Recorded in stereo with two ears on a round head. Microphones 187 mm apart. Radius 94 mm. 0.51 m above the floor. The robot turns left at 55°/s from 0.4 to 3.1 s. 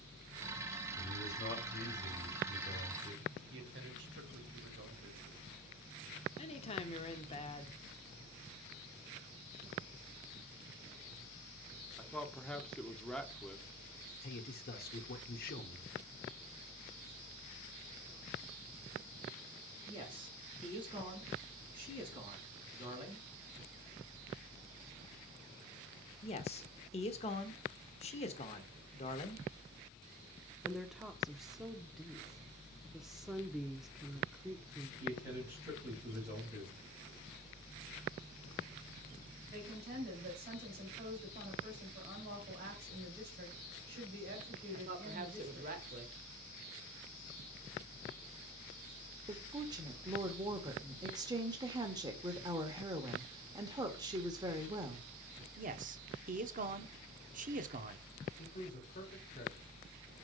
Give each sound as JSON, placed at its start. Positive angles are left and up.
{"t": 1.0, "sound": "a man speaking", "azimuth_deg": 165, "distance_m": 1.6}
{"t": 3.5, "sound": "a man speaking", "side_deg": -55, "distance_m": 1.8}
{"t": 6.4, "sound": "a woman speaking", "side_deg": 30, "distance_m": 0.8}
{"t": 12.0, "sound": "a man speaking", "side_deg": 5, "distance_m": 0.9}
{"t": 14.2, "sound": "a man speaking", "side_deg": 45, "distance_m": 1.1}
{"t": 19.9, "sound": "a man speaking", "side_deg": -25, "distance_m": 4.5}
{"t": 26.2, "sound": "a man speaking", "side_deg": 30, "distance_m": 1.0}
{"t": 30.6, "sound": "a woman speaking", "side_deg": -5, "distance_m": 0.7}
{"t": 35.0, "sound": "a man speaking", "side_deg": -15, "distance_m": 3.5}
{"t": 39.5, "sound": "a woman speaking", "side_deg": -40, "distance_m": 3.5}
{"t": 44.7, "sound": "a man speaking", "side_deg": -40, "distance_m": 1.6}
{"t": 49.3, "sound": "a woman speaking", "side_deg": -20, "distance_m": 1.1}
{"t": 55.6, "sound": "a man speaking", "side_deg": -40, "distance_m": 0.8}
{"t": 58.4, "sound": "a man speaking", "side_deg": 40, "distance_m": 1.7}